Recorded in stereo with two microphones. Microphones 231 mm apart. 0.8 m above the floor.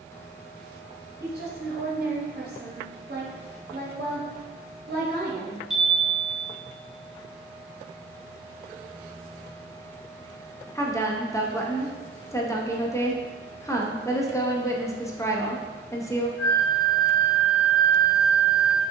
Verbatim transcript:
He's just an ordinary person. Like, like, well, like I am. Have done, Thumb Button, said Don Quixote. Come, let us go and witness this bridal, and see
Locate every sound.
1.2 s a woman speaking: 45° right (ahead or behind), 1.0 m
5.7 s a chime: centre (ahead or behind), 1.0 m
10.8 s a woman speaking: 10° left (ahead or behind), 0.6 m
16.4 s a flute: 65° left (ahead or behind), 1.2 m